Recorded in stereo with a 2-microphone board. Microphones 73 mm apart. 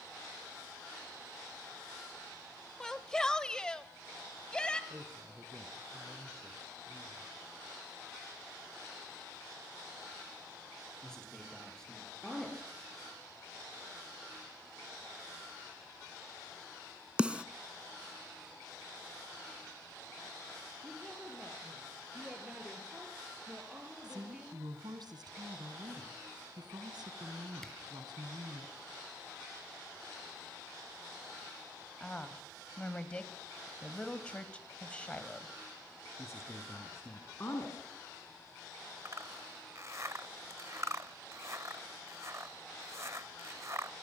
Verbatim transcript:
We'll kill you! Get out! This is Dave Dodds. On it. You never met me. You have neither heart nor honor. See, your horse is tired already. The guys have been out, watching you. Ah, murmured Dick. The little church of Shiloh. This is Dave Dodds. On it.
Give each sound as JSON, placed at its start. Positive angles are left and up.
{"t": 2.8, "sound": "a shout", "side_deg": 5, "distance_m": 1.0}
{"t": 4.9, "sound": "a man speaking", "side_deg": -40, "distance_m": 4.0}
{"t": 11.0, "sound": "a man speaking", "side_deg": 5, "distance_m": 7.0}
{"t": 17.2, "sound": "a snare drum", "side_deg": -15, "distance_m": 0.8}
{"t": 20.8, "sound": "a woman speaking", "side_deg": -10, "distance_m": 6.0}
{"t": 24.0, "sound": "a woman speaking", "side_deg": -65, "distance_m": 3.0}
{"t": 27.6, "sound": "a camera shutter", "side_deg": 5, "distance_m": 4.0}
{"t": 32.0, "sound": "a woman speaking", "side_deg": 15, "distance_m": 1.8}
{"t": 36.2, "sound": "a man speaking", "side_deg": 40, "distance_m": 4.0}
{"t": 39.0, "sound": "a zipper", "side_deg": -40, "distance_m": 0.6}